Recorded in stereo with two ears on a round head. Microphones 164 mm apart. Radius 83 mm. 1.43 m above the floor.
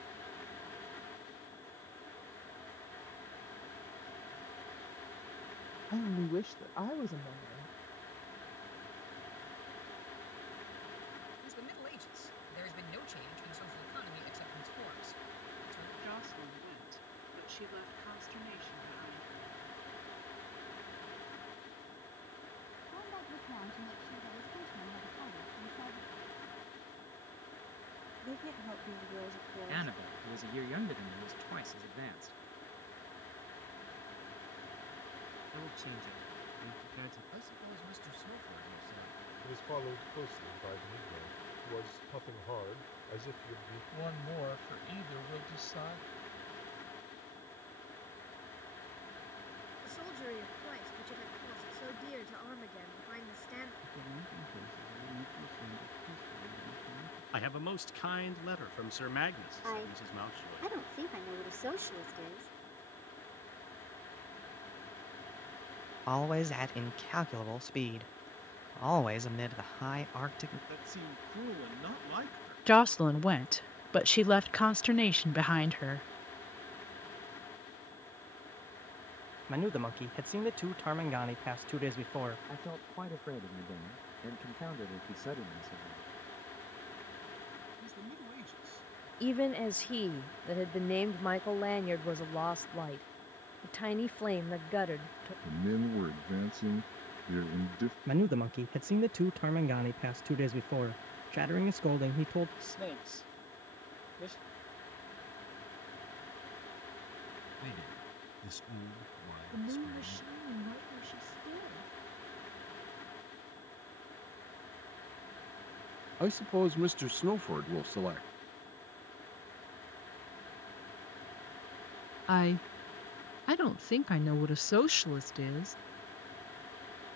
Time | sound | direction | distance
5.9 | a woman speaking | 20° left (ahead or behind) | ?
11.4 | a man speaking | 90° left | ?
16.0 | a woman speaking | 80° right | ?
22.9 | a woman speaking | 25° left (ahead or behind) | ?
28.2 | a woman speaking | 15° right (ahead or behind) | ?
29.7 | a man speaking | 65° right (ahead or behind) | ?
35.5 | a man speaking | 20° right (ahead or behind) | ?
37.3 | a man speaking | 85° right | ?
39.4 | a man speaking | 35° left (ahead or behind) | ?
43.9 | a woman speaking | 35° left (ahead or behind) | ?
49.8 | a woman speaking | 5° left (ahead or behind) | ?
53.8 | a man speaking | 35° right (ahead or behind) | ?
57.3 | a man speaking | 80° left | ?
59.6 | a woman speaking | 15° right (ahead or behind) | ?
66.1 | a man speaking | 5° left (ahead or behind) | ?
70.7 | a man speaking | 80° right | ?
72.7 | a woman speaking | 5° left (ahead or behind) | ?
79.5 | a man speaking | 10° right (ahead or behind) | ?
82.5 | a man speaking | centre (ahead or behind) | ?
87.8 | a man speaking | 35° right (ahead or behind) | ?
89.2 | a woman speaking | 10° left (ahead or behind) | ?
95.4 | a man speaking | 65° right (ahead or behind) | ?
98.1 | a man speaking | 45° right (ahead or behind) | ?
102.6 | a man speaking | 5° left (ahead or behind) | ?
107.6 | a man speaking | 85° left | ?
109.5 | a woman speaking | 80° right | ?
116.2 | a man speaking | 10° right (ahead or behind) | ?
122.3 | a woman speaking | 80° left | ?